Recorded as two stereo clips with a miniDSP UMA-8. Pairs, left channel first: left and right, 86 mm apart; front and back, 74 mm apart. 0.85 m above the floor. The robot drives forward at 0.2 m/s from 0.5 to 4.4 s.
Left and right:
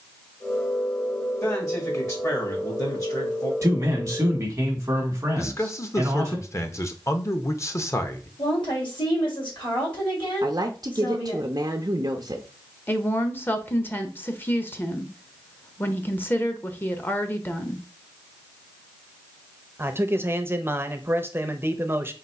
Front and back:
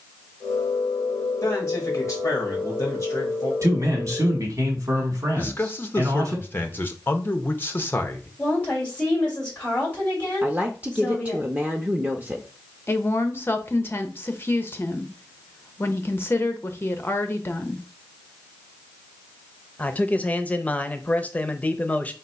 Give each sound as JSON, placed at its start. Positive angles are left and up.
{"t": 1.4, "sound": "a man speaking", "azimuth_deg": 40, "distance_m": 2.0}
{"t": 3.6, "sound": "a man speaking", "azimuth_deg": -145, "distance_m": 1.1}
{"t": 5.4, "sound": "a man speaking", "azimuth_deg": 50, "distance_m": 0.6}
{"t": 8.4, "sound": "a woman speaking", "azimuth_deg": 70, "distance_m": 2.0}
{"t": 10.4, "sound": "a woman speaking", "azimuth_deg": -115, "distance_m": 0.6}
{"t": 12.9, "sound": "a woman speaking", "azimuth_deg": 40, "distance_m": 0.6}
{"t": 19.8, "sound": "a man speaking", "azimuth_deg": -55, "distance_m": 0.5}